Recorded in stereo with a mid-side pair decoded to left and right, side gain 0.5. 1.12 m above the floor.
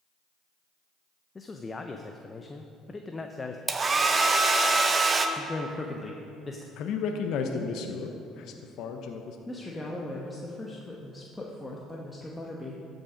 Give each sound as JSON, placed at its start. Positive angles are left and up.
{"t": 1.4, "sound": "a man speaking", "azimuth_deg": 25, "distance_m": 0.6}
{"t": 3.7, "sound": "a hair dryer", "azimuth_deg": -30, "distance_m": 0.8}
{"t": 5.4, "sound": "a man speaking", "azimuth_deg": 30, "distance_m": 0.8}
{"t": 6.8, "sound": "a man speaking", "azimuth_deg": 70, "distance_m": 0.7}
{"t": 9.5, "sound": "a woman speaking", "azimuth_deg": 15, "distance_m": 1.1}